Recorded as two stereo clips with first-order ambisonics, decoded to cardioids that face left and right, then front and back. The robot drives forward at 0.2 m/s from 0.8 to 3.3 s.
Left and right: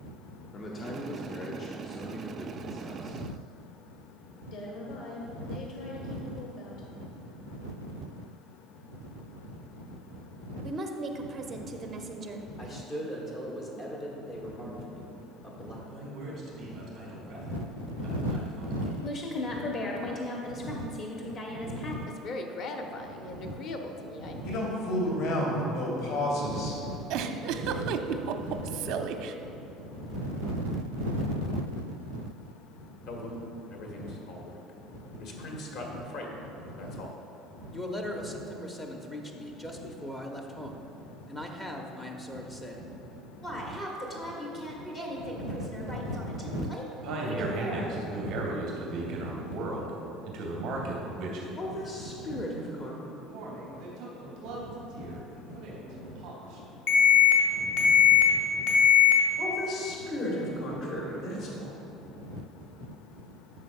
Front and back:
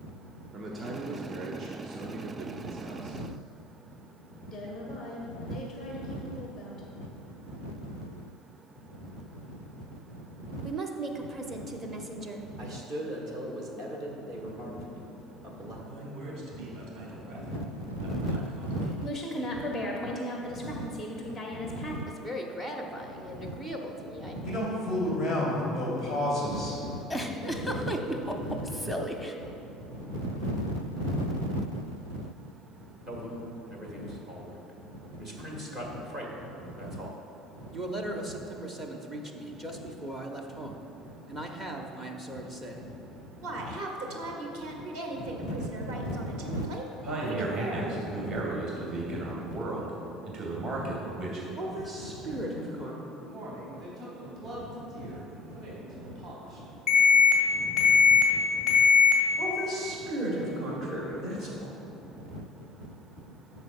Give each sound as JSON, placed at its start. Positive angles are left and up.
{"t": 0.5, "sound": "a man speaking", "azimuth_deg": 130, "distance_m": 0.7}
{"t": 4.5, "sound": "a woman speaking", "azimuth_deg": 85, "distance_m": 1.2}
{"t": 10.6, "sound": "a woman speaking", "azimuth_deg": -140, "distance_m": 0.7}
{"t": 12.6, "sound": "a man speaking", "azimuth_deg": 150, "distance_m": 1.7}
{"t": 15.9, "sound": "a man speaking", "azimuth_deg": -160, "distance_m": 3.0}
{"t": 19.0, "sound": "a woman speaking", "azimuth_deg": 85, "distance_m": 0.7}
{"t": 22.1, "sound": "a woman speaking", "azimuth_deg": 100, "distance_m": 0.9}
{"t": 24.4, "sound": "a man speaking", "azimuth_deg": 90, "distance_m": 3.0}
{"t": 27.1, "sound": "a giggle", "azimuth_deg": -95, "distance_m": 0.6}
{"t": 33.1, "sound": "a man speaking", "azimuth_deg": 115, "distance_m": 1.6}
{"t": 37.7, "sound": "a man speaking", "azimuth_deg": 145, "distance_m": 0.7}
{"t": 43.4, "sound": "a woman speaking", "azimuth_deg": 160, "distance_m": 1.6}
{"t": 46.9, "sound": "a man speaking", "azimuth_deg": -145, "distance_m": 3.0}
{"t": 51.5, "sound": "a woman speaking", "azimuth_deg": 120, "distance_m": 0.8}
{"t": 53.1, "sound": "a man speaking", "azimuth_deg": -140, "distance_m": 3.5}
{"t": 56.9, "sound": "an alarm", "azimuth_deg": 80, "distance_m": 1.8}
{"t": 59.4, "sound": "a woman speaking", "azimuth_deg": 125, "distance_m": 2.0}